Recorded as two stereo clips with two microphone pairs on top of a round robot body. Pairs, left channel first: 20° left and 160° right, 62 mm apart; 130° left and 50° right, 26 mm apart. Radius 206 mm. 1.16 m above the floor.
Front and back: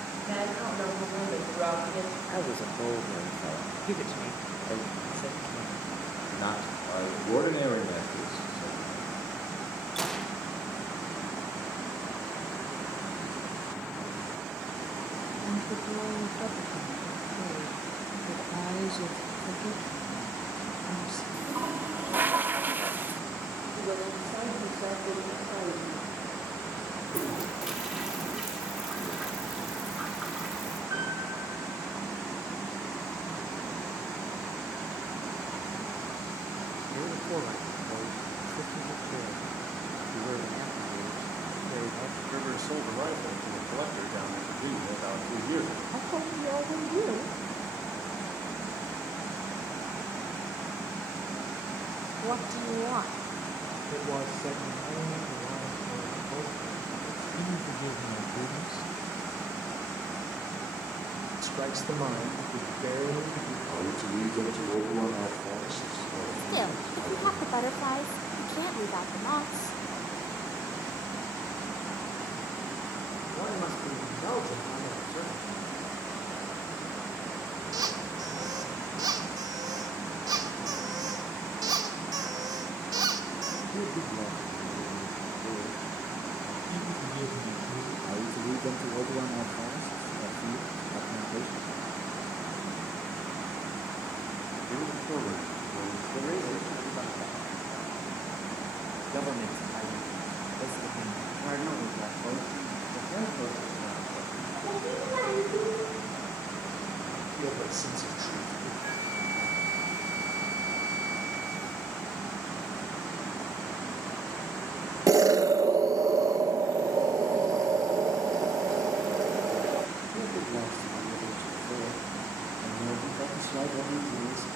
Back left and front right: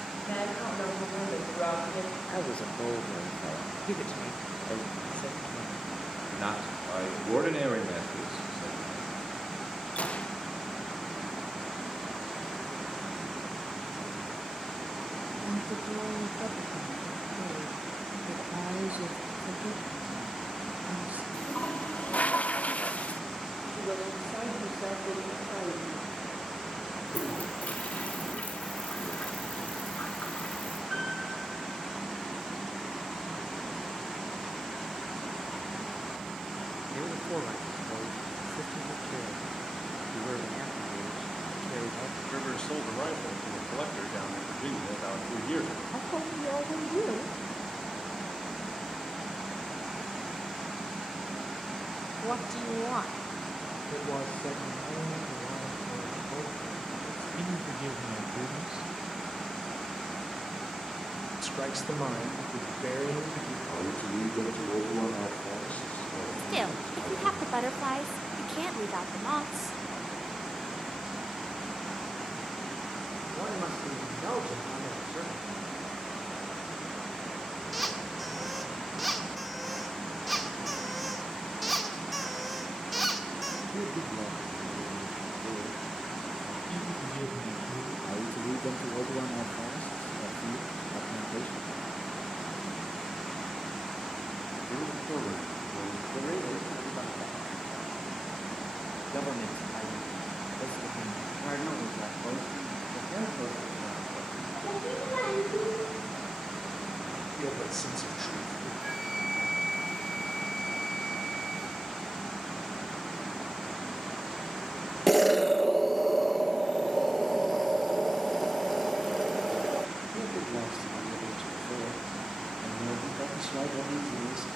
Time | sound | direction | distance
0.2 | a woman speaking | 135° left | 7.5 m
2.3 | a man speaking | 90° left | 1.5 m
3.8 | a woman speaking | 90° left | 1.8 m
6.4 | a man speaking | 20° left | 2.5 m
10.0 | a gunshot | 105° left | 1.6 m
15.4 | a woman speaking | 65° right | 2.5 m
21.3 | a toilet flushing | 145° left | 0.8 m
23.7 | a woman speaking | 140° right | 3.5 m
27.1 | a toilet flushing | 115° left | 3 m
30.9 | a piano | 130° right | 8.5 m
36.9 | a man speaking | 140° right | 1.1 m
42.3 | a man speaking | 175° right | 3.5 m
45.9 | a woman speaking | 175° left | 1.9 m
52.2 | a woman speaking | 155° right | 2 m
53.8 | a man speaking | 120° left | 2.5 m
57.4 | a man speaking | 10° left | 0.7 m
61.4 | a man speaking | 140° right | 2.5 m
63.6 | a man speaking | 105° left | 4 m
66.4 | a woman speaking | 30° left | 1.2 m
73.3 | a man speaking | 10° right | 3.5 m
77.7 | a squeak | 140° right | 1.8 m
83.7 | a man speaking | 30° right | 1.5 m
86.7 | a man speaking | 165° right | 9.5 m
88.0 | a man speaking | 145° left | 1.2 m
94.7 | a man speaking | 100° left | 2.5 m
96.1 | a man speaking | 85° left | 3 m
99.1 | a man speaking | 145° left | 3 m
101.3 | a man speaking | 155° left | 2.5 m
103.1 | a man speaking | 25° right | 2 m
104.5 | singing | 155° left | 8.5 m
107.4 | a man speaking | 155° right | 5.5 m
108.8 | a flute | 135° right | 3 m
115.1 | an explosion | 145° right | 0.7 m
120.1 | a man speaking | 115° right | 3.5 m